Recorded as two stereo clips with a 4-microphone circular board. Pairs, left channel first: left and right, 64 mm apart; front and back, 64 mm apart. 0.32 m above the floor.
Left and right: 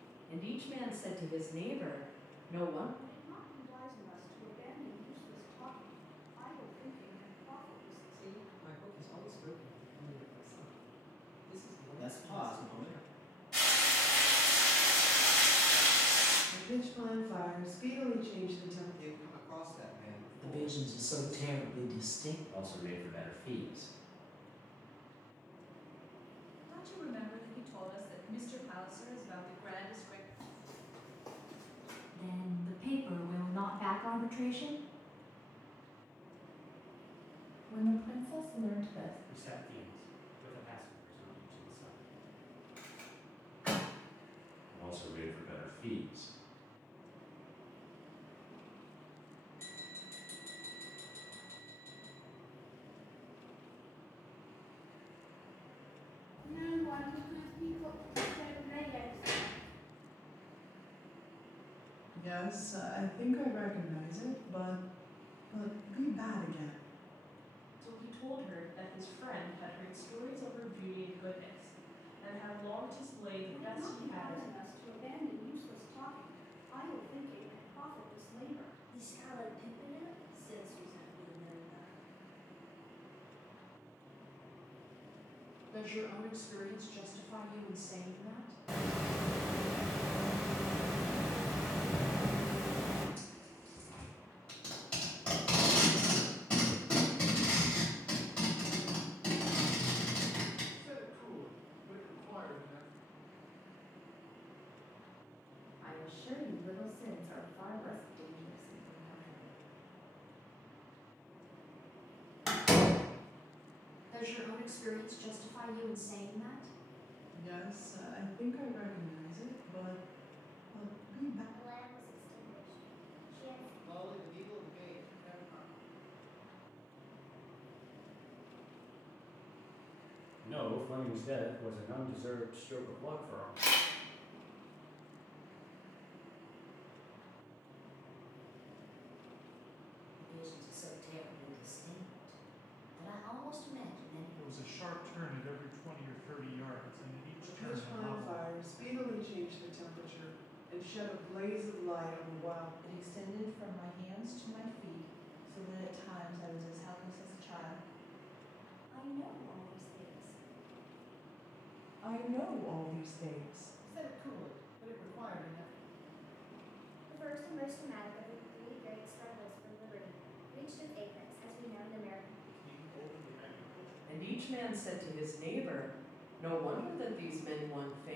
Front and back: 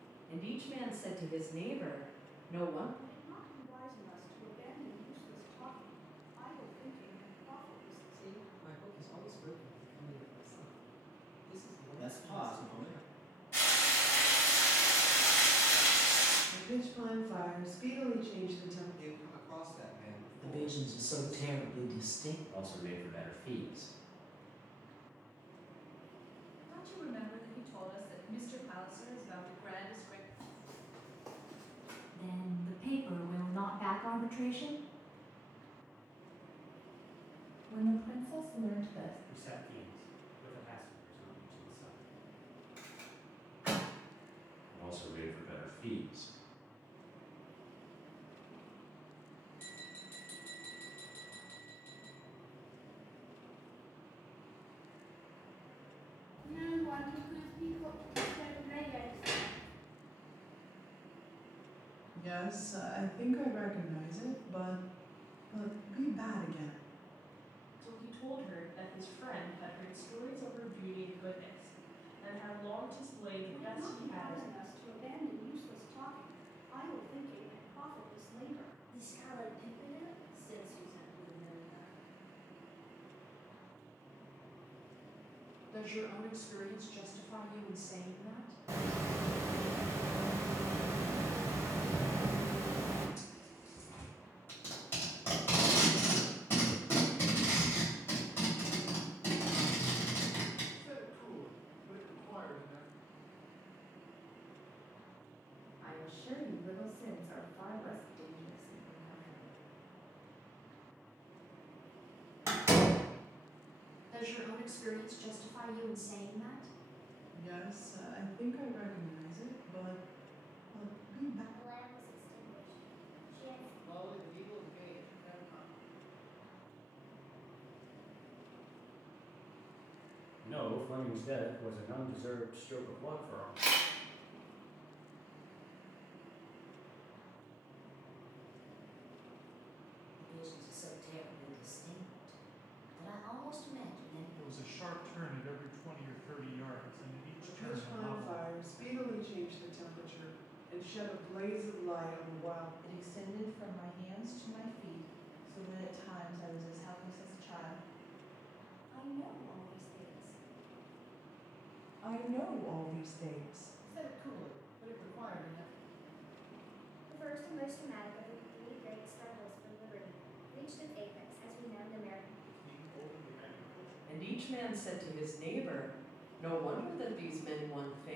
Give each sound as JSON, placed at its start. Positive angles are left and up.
{"t": 0.3, "sound": "a woman speaking", "azimuth_deg": 135, "distance_m": 1.2}
{"t": 3.0, "sound": "a woman speaking", "azimuth_deg": 95, "distance_m": 1.5}
{"t": 8.1, "sound": "a man speaking", "azimuth_deg": 70, "distance_m": 1.9}
{"t": 12.0, "sound": "a man speaking", "azimuth_deg": 50, "distance_m": 1.4}
{"t": 13.5, "sound": "frying", "azimuth_deg": 15, "distance_m": 1.8}
{"t": 16.5, "sound": "a woman speaking", "azimuth_deg": 125, "distance_m": 1.0}
{"t": 19.0, "sound": "a man speaking", "azimuth_deg": 100, "distance_m": 1.7}
{"t": 20.4, "sound": "a woman speaking", "azimuth_deg": 35, "distance_m": 1.1}
{"t": 22.4, "sound": "a man speaking", "azimuth_deg": 55, "distance_m": 1.2}
{"t": 26.7, "sound": "a woman speaking", "azimuth_deg": 30, "distance_m": 1.0}
{"t": 30.3, "sound": "running footsteps", "azimuth_deg": 50, "distance_m": 1.4}
{"t": 32.1, "sound": "a woman speaking", "azimuth_deg": 40, "distance_m": 1.3}
{"t": 37.7, "sound": "a woman speaking", "azimuth_deg": 175, "distance_m": 1.1}
{"t": 39.3, "sound": "a man speaking", "azimuth_deg": 35, "distance_m": 1.9}
{"t": 42.8, "sound": "a rattle", "azimuth_deg": 135, "distance_m": 1.7}
{"t": 44.7, "sound": "a man speaking", "azimuth_deg": 85, "distance_m": 1.8}
{"t": 49.6, "sound": "tapping", "azimuth_deg": 50, "distance_m": 1.2}
{"t": 56.4, "sound": "a child speaking", "azimuth_deg": 95, "distance_m": 1.0}
{"t": 62.1, "sound": "a woman speaking", "azimuth_deg": 75, "distance_m": 1.1}
{"t": 67.8, "sound": "a woman speaking", "azimuth_deg": 50, "distance_m": 1.9}
{"t": 73.5, "sound": "a woman speaking", "azimuth_deg": 115, "distance_m": 1.0}
{"t": 78.9, "sound": "a woman speaking", "azimuth_deg": 20, "distance_m": 1.8}
{"t": 85.7, "sound": "a woman speaking", "azimuth_deg": 45, "distance_m": 0.9}
{"t": 88.7, "sound": "a hiss", "azimuth_deg": -175, "distance_m": 0.7}
{"t": 93.2, "sound": "tearing paper", "azimuth_deg": 35, "distance_m": 1.5}
{"t": 94.5, "sound": "tape being pulled", "azimuth_deg": 25, "distance_m": 1.4}
{"t": 100.7, "sound": "a man speaking", "azimuth_deg": 30, "distance_m": 1.9}
{"t": 105.8, "sound": "a woman speaking", "azimuth_deg": 35, "distance_m": 1.9}
{"t": 112.5, "sound": "a door slam", "azimuth_deg": 180, "distance_m": 1.0}
{"t": 114.1, "sound": "a woman speaking", "azimuth_deg": 95, "distance_m": 1.7}
{"t": 117.3, "sound": "a woman speaking", "azimuth_deg": 125, "distance_m": 1.0}
{"t": 121.5, "sound": "a woman speaking", "azimuth_deg": 160, "distance_m": 1.3}
{"t": 123.8, "sound": "a man speaking", "azimuth_deg": 10, "distance_m": 1.0}
{"t": 130.4, "sound": "a man speaking", "azimuth_deg": -25, "distance_m": 1.5}
{"t": 133.6, "sound": "a camera shutter", "azimuth_deg": 100, "distance_m": 1.2}
{"t": 140.2, "sound": "a woman speaking", "azimuth_deg": 100, "distance_m": 1.3}
{"t": 144.4, "sound": "a man speaking", "azimuth_deg": 65, "distance_m": 1.4}
{"t": 147.4, "sound": "a woman speaking", "azimuth_deg": 30, "distance_m": 1.8}
{"t": 152.8, "sound": "a woman speaking", "azimuth_deg": -35, "distance_m": 1.1}
{"t": 158.9, "sound": "a woman speaking", "azimuth_deg": -5, "distance_m": 1.6}
{"t": 162.0, "sound": "a woman speaking", "azimuth_deg": -120, "distance_m": 0.9}
{"t": 163.8, "sound": "a man speaking", "azimuth_deg": -165, "distance_m": 1.0}
{"t": 167.1, "sound": "a woman speaking", "azimuth_deg": -60, "distance_m": 0.9}
{"t": 172.4, "sound": "a man speaking", "azimuth_deg": 25, "distance_m": 1.8}
{"t": 174.1, "sound": "a woman speaking", "azimuth_deg": -60, "distance_m": 1.0}